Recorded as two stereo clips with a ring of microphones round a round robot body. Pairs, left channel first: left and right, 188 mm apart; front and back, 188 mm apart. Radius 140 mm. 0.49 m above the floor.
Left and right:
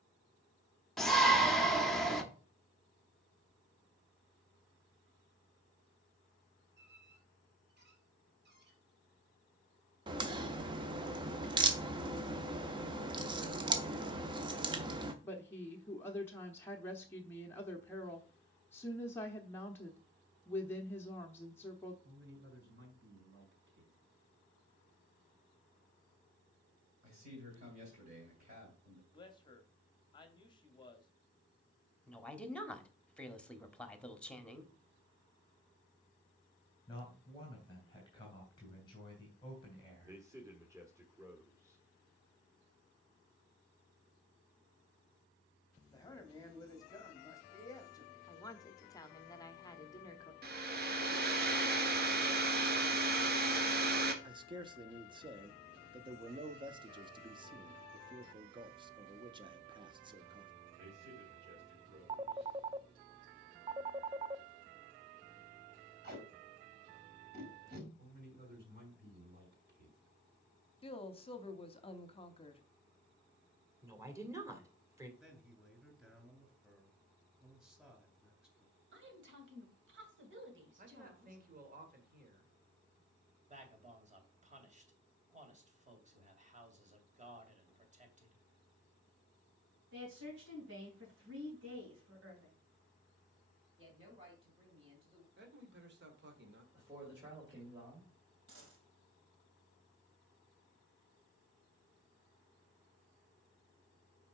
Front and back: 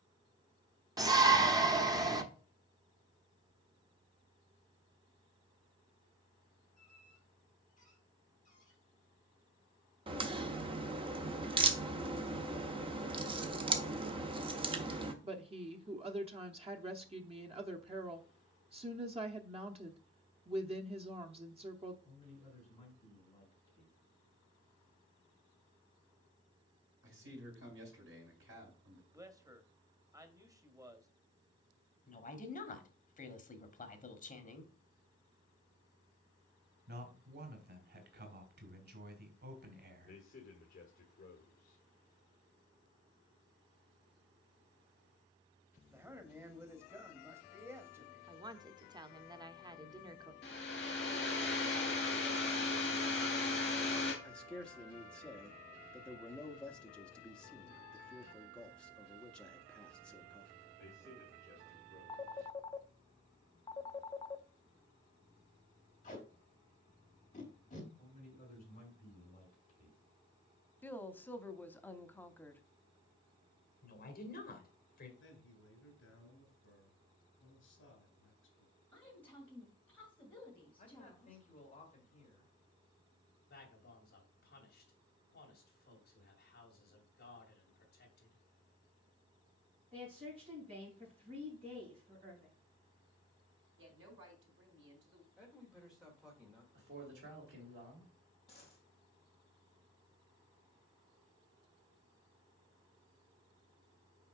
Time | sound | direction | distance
1.0 | a shout | 175° left | 1.1 m
6.8 | a squeak | 60° right | 4.5 m
10.1 | a crack | 140° right | 0.7 m
15.2 | a woman speaking | 160° left | 0.8 m
22.0 | a man speaking | 75° right | 4 m
27.0 | a man speaking | 150° right | 3 m
29.1 | a man speaking | 125° left | 1.2 m
32.1 | a woman speaking | 10° left | 1.4 m
36.9 | a man speaking | 160° left | 2.5 m
40.0 | a man speaking | 20° right | 1.4 m
45.9 | a man speaking | 125° left | 1.3 m
48.3 | a woman speaking | 140° left | 0.8 m
50.4 | a hair dryer | 55° right | 1.4 m
54.2 | a man speaking | 75° right | 0.7 m
60.7 | a man speaking | 100° right | 2.5 m
62.1 | a phone ringing | 50° right | 0.5 m
66.0 | tape being pulled | 60° right | 4.5 m
68.0 | a man speaking | 65° right | 4.5 m
70.8 | a woman speaking | 70° left | 1.1 m
73.8 | a woman speaking | 20° right | 2 m
75.2 | a man speaking | 5° right | 2.5 m
78.9 | a woman speaking | 80° right | 2.5 m
80.8 | a man speaking | 55° right | 2 m
83.5 | a man speaking | 40° right | 2.5 m
89.9 | a woman speaking | 115° right | 3 m
93.8 | a woman speaking | 160° right | 2.5 m
95.4 | a man speaking | 95° right | 1.6 m
96.7 | a man speaking | 160° right | 2.5 m
98.5 | a dropped coin | 75° right | 4 m